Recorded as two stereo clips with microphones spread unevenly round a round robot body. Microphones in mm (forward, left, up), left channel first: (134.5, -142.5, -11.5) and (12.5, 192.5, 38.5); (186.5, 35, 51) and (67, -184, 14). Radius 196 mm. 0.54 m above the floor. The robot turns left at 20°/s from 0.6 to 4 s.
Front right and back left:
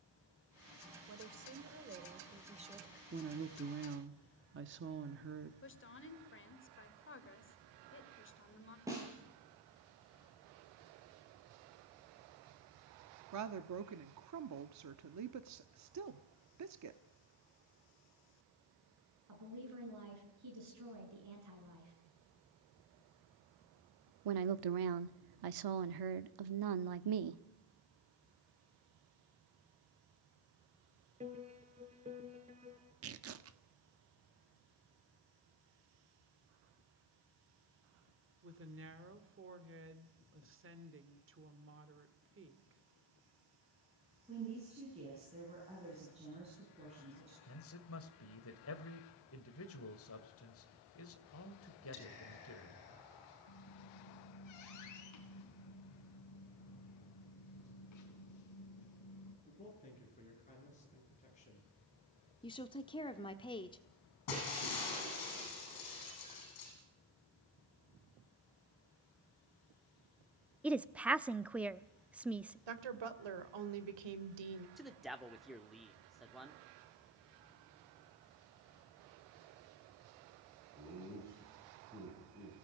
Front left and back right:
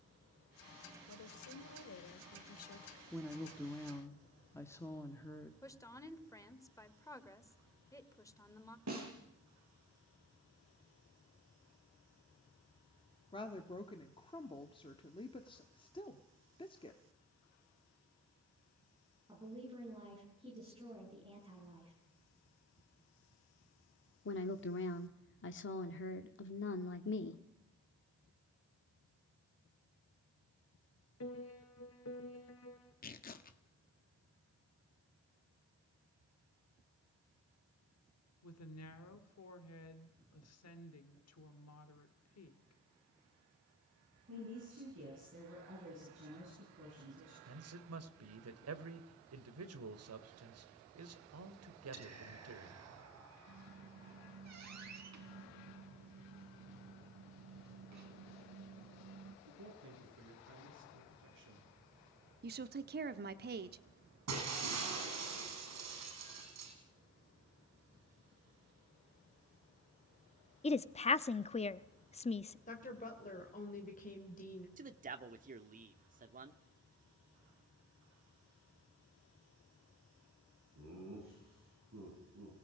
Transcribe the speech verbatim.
Whether sooner or later will be sure to... When I looked around, I saw and heard... Pushed on in France by progress, it pushed on the Marquis. Rather broken and crumbled, certainly, but still, biscuit. A believer in life, he destroyed the anti-life. When I looked around, I saw and heard of none like me. With a narrow forehead ascending to a moderate peak. Between these two gifts, there were others of generous proportions. Hence it must be that every individual substance is altogether immaterial. Well, thank you for your kindness and protection. You shall take care of my page. It is passing queer, Smith. Doctor Butler only became dean. To the devil with your leave, said one.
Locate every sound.
1.1 s a woman speaking: 65° left, 2 m; by 3.0 s 30° left, 2 m
3.1 s a woman speaking: 165° left, 1.0 m; by 5.5 s 150° left, 1.0 m
5.6 s a woman speaking: 20° right, 2.5 m
8.9 s a snare drum: 165° right, 7 m
13.3 s a woman speaking: 135° left, 0.9 m
19.3 s a woman speaking: 160° left, 8 m
24.2 s a woman speaking: 105° left, 1.0 m
31.2 s a piano: 40° left, 4.5 m
33.0 s tearing paper: 95° left, 1.3 m
38.4 s a woman speaking: 55° left, 2.5 m
44.3 s a woman speaking: 175° right, 6 m
47.5 s a man speaking: 120° right, 2 m
51.9 s whispering: 110° right, 9 m
53.5 s a squeak: 115° right, 3.5 m
59.5 s a man speaking: 145° right, 7.5 m
62.4 s a woman speaking: 135° right, 0.8 m
64.3 s breaking glass: 110° right, 9.5 m
70.6 s a woman speaking: 10° left, 0.7 m
72.7 s a woman speaking: 130° left, 2.5 m
74.8 s a man speaking: 150° right, 1.0 m
80.8 s laughter: 170° right, 6.5 m